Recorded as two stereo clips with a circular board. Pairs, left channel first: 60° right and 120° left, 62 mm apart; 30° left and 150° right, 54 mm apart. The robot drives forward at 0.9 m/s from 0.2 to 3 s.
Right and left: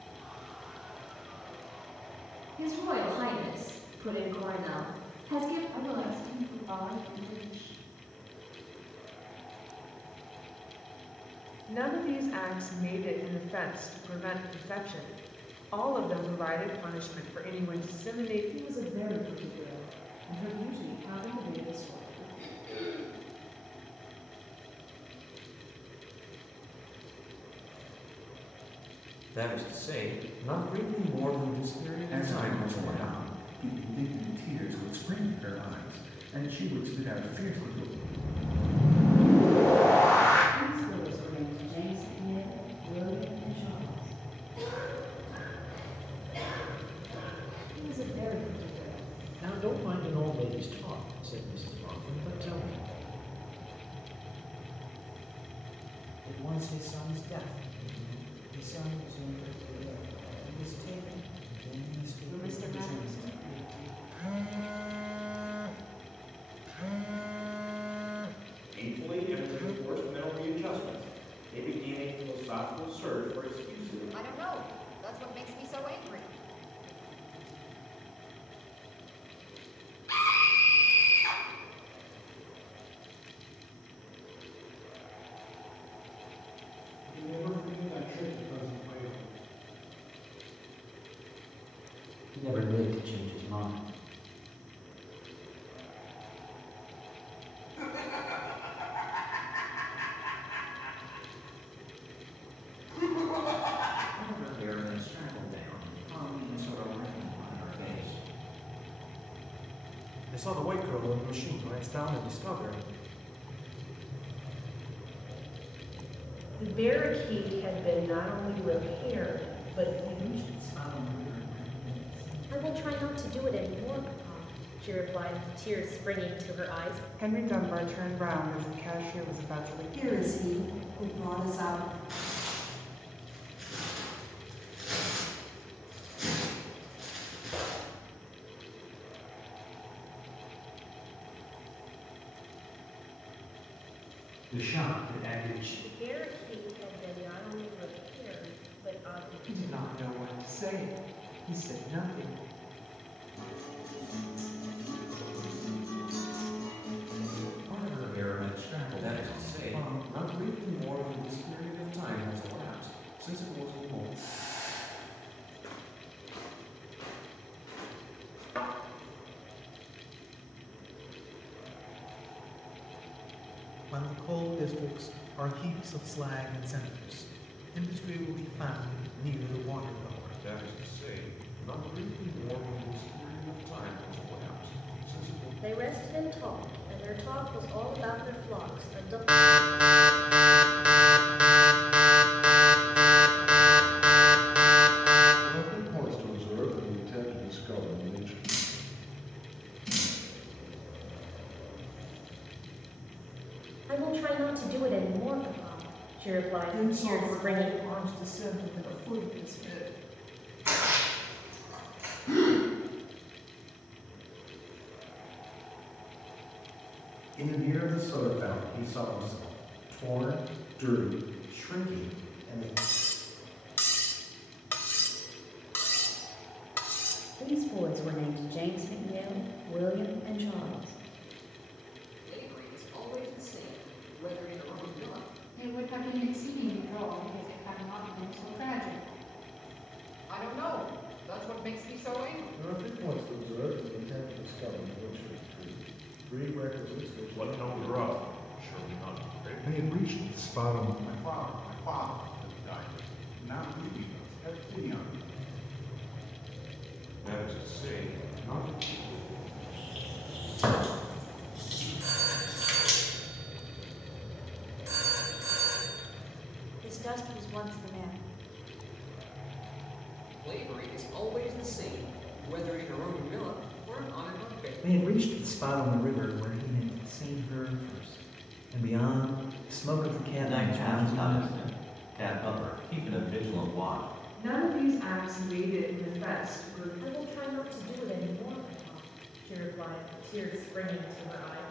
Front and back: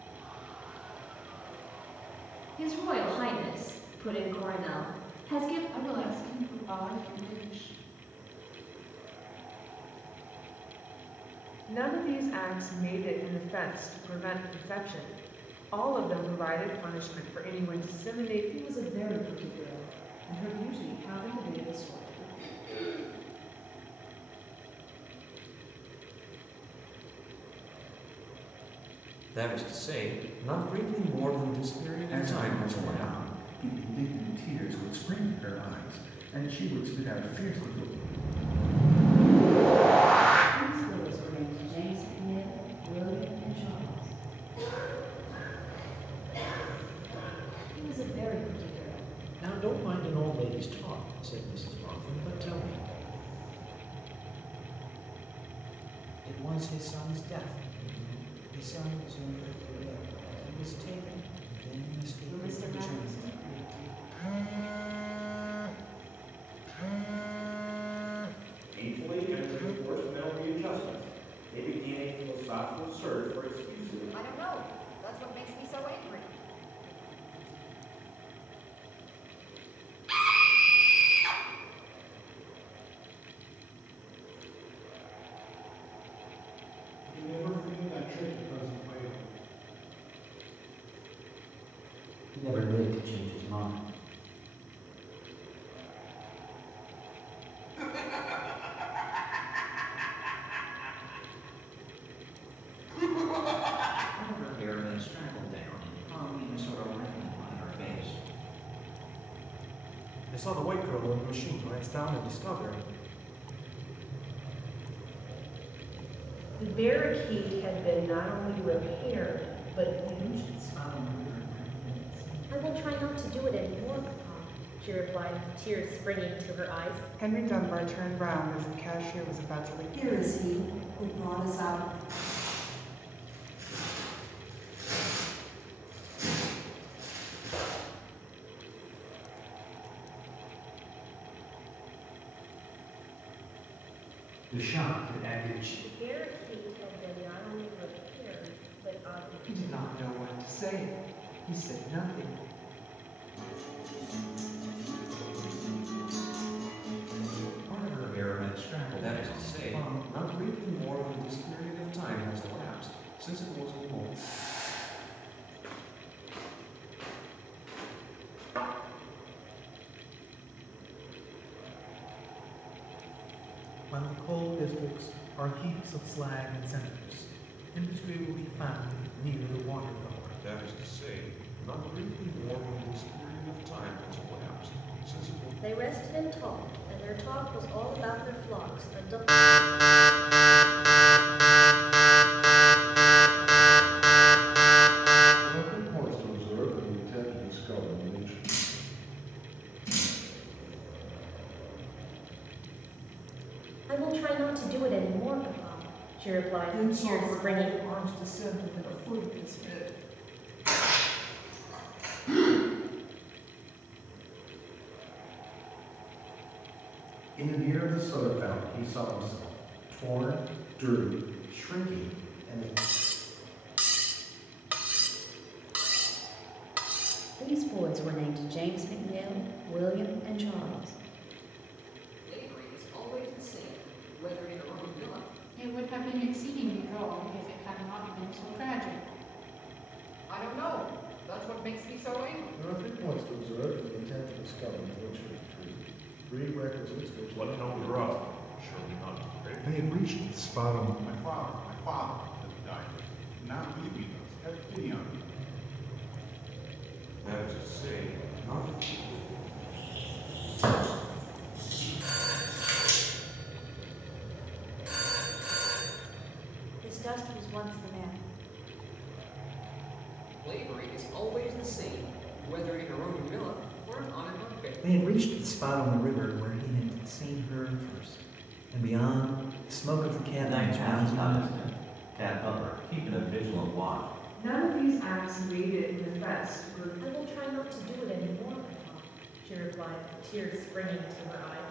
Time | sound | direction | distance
2.6 | a woman speaking | 95° left | 3.5 m
5.7 | a woman speaking | 110° left | 3.5 m
11.7 | a woman speaking | 5° right | 1.0 m
18.5 | a woman speaking | 105° left | 3 m
22.4 | throat clearing | 10° right | 2 m
29.4 | a man speaking | 65° right | 1.2 m
32.1 | a man speaking | 75° left | 2 m
38.0 | a whoosh | 40° right | 2.5 m
40.5 | a woman speaking | 100° right | 3 m
44.5 | a cough | 5° left | 2 m
47.8 | a woman speaking | 125° left | 2 m
49.4 | a man speaking | 95° left | 1.1 m
56.2 | a man speaking | 55° right | 1.4 m
62.3 | a woman speaking | 135° right | 1.7 m
64.1 | a phone buzzing | 70° left | 0.5 m
68.7 | a man speaking | 160° right | 3.5 m
74.1 | a woman speaking | 30° left | 1.2 m
80.1 | a scream | 75° right | 1.7 m
87.0 | a man speaking | 15° right | 3 m
92.3 | a man speaking | 170° right | 3 m
97.8 | laughter | 50° right | 2.5 m
104.1 | a man speaking | 105° left | 3.5 m
110.3 | a man speaking | 65° left | 1.2 m
116.6 | a woman speaking | straight ahead | 1.7 m
120.0 | a man speaking | 5° left | 3 m
122.5 | a woman speaking | 150° right | 0.9 m
127.2 | a woman speaking | 80° left | 1.0 m
129.9 | a woman speaking | 5° left | 3.5 m
132.1 | tearing paper | 155° right | 2.5 m
137.5 | knocking | 15° left | 1.2 m
144.5 | a man speaking | 110° right | 2.5 m
145.8 | a woman speaking | 135° right | 1.3 m
149.5 | a woman speaking | 80° left | 1.8 m
153.4 | a guitar | 65° right | 2.5 m
157.7 | a man speaking | 135° left | 1.5 m
159.0 | a man speaking | 100° left | 2.0 m
164.1 | a hiss | 45° right | 4 m
165.6 | footsteps | 35° right | 1.3 m
168.6 | a thud | 130° right | 2 m
173.9 | a man speaking | 25° left | 1.1 m
180.4 | a man speaking | 70° right | 1.2 m
185.6 | a woman speaking | 75° left | 1.1 m
189.3 | an alarm | 120° left | 0.7 m
195.4 | a man speaking | 160° right | 2 m
198.4 | dripping | 20° left | 2.5 m
203.9 | a woman speaking | 165° left | 1.5 m
206.7 | a woman speaking | 10° right | 2.5 m
210.7 | a splash | 165° left | 2 m
212.3 | a gasp | 35° right | 3 m
217.4 | a man speaking | 100° right | 3.5 m
222.8 | cutlery clinking | 100° right | 0.6 m
227.4 | a woman speaking | 75° right | 1.3 m
232.3 | a man speaking | 25° right | 3 m
235.6 | a woman speaking | 55° right | 2.5 m
240.3 | a woman speaking | 5° right | 1.7 m
242.6 | a man speaking | 120° left | 1.5 m
247.3 | a man speaking | 15° right | 1.2 m
249.7 | a man speaking | 90° right | 0.9 m
251.0 | a man speaking | 45° right | 2 m
257.2 | a man speaking | 125° right | 1.9 m
258.8 | crushing | 155° right | 3.5 m
262.0 | a phone ringing | 145° left | 2 m
266.8 | a woman speaking | 140° right | 1.2 m
270.4 | a man speaking | 5° left | 1.4 m
274.8 | a man speaking | 45° right | 1.3 m
280.4 | a man speaking | 125° right | 2.5 m
284.4 | a woman speaking | 30° left | 3 m
287.0 | a woman speaking | 65° right | 1.2 m